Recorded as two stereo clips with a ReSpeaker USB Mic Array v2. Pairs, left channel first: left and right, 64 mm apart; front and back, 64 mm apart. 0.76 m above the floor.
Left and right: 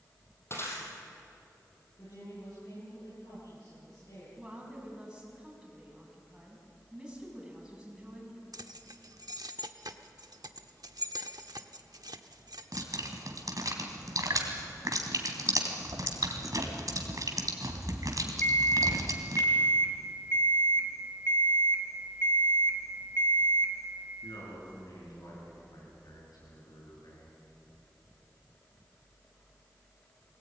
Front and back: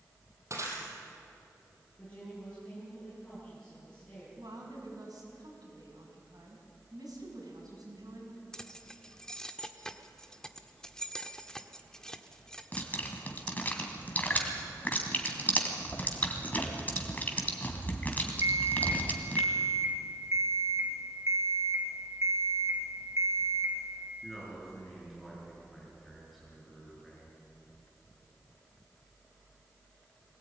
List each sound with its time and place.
0.5 s breaking glass: 140° left, 4 m
2.0 s a woman speaking: 75° left, 8.5 m
4.4 s a woman speaking: 170° right, 7 m
8.5 s keys jangling: 80° right, 1.0 m
12.7 s dripping: 65° right, 2.5 m
18.4 s an alarm clock: 145° left, 3 m
24.2 s a man speaking: 90° left, 9 m